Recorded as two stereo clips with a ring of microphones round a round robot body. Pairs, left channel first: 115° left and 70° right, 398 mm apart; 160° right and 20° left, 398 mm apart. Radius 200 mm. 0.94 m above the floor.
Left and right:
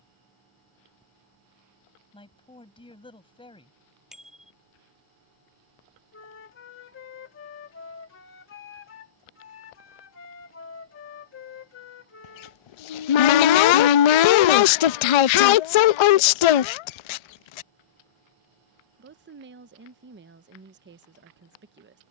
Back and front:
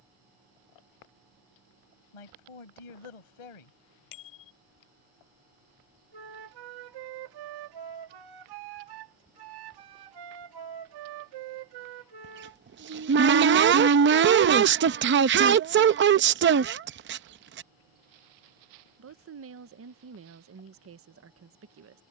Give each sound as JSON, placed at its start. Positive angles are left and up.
{"t": 2.1, "sound": "a man speaking", "azimuth_deg": -170}
{"t": 4.1, "sound": "a bicycle bell", "azimuth_deg": -155}
{"t": 6.1, "sound": "a flute", "azimuth_deg": 55}
{"t": 12.2, "sound": "a cupboard door", "azimuth_deg": 85}
{"t": 19.0, "sound": "a woman speaking", "azimuth_deg": -15}